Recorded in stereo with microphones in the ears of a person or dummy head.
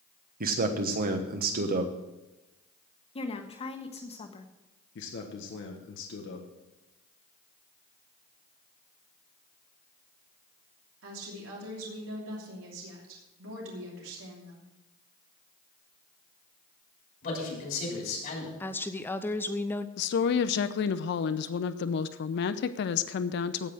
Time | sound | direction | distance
0.4 | a man speaking | 45° right (ahead or behind) | 1.2 m
3.1 | a woman speaking | 40° left (ahead or behind) | 1.2 m
5.0 | a man speaking | 65° left (ahead or behind) | 1.5 m
11.0 | a woman speaking | 85° right | 3 m
17.2 | a man speaking | 50° left (ahead or behind) | 6.5 m
18.6 | a woman speaking | 15° left (ahead or behind) | 0.6 m
20.0 | a woman speaking | 60° left (ahead or behind) | 0.6 m